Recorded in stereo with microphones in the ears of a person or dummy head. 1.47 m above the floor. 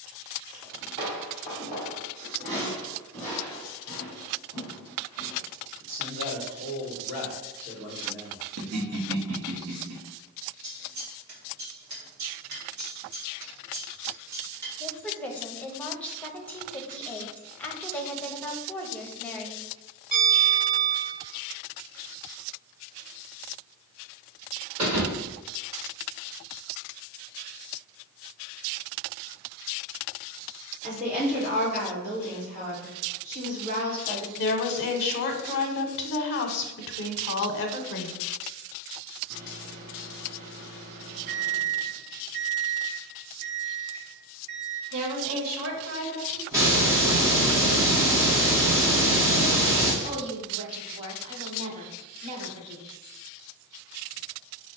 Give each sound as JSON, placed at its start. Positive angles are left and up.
{"t": 0.5, "sound": "footsteps", "side_deg": -35, "distance_m": 1.8}
{"t": 5.8, "sound": "a man speaking", "side_deg": -45, "distance_m": 1.9}
{"t": 8.6, "sound": "laughter", "side_deg": -80, "distance_m": 1.0}
{"t": 10.6, "sound": "scissors", "side_deg": -50, "distance_m": 1.8}
{"t": 14.8, "sound": "a woman speaking", "side_deg": 10, "distance_m": 0.7}
{"t": 20.1, "sound": "a bell", "side_deg": -30, "distance_m": 1.7}
{"t": 24.8, "sound": "a thud", "side_deg": -25, "distance_m": 1.8}
{"t": 30.8, "sound": "a woman speaking", "side_deg": -45, "distance_m": 1.8}
{"t": 34.4, "sound": "a woman speaking", "side_deg": 65, "distance_m": 0.7}
{"t": 39.3, "sound": "a microwave", "side_deg": -40, "distance_m": 0.7}
{"t": 44.9, "sound": "a woman speaking", "side_deg": -70, "distance_m": 1.4}
{"t": 46.5, "sound": "a hiss", "side_deg": -15, "distance_m": 0.7}
{"t": 50.0, "sound": "a woman speaking", "side_deg": -35, "distance_m": 1.1}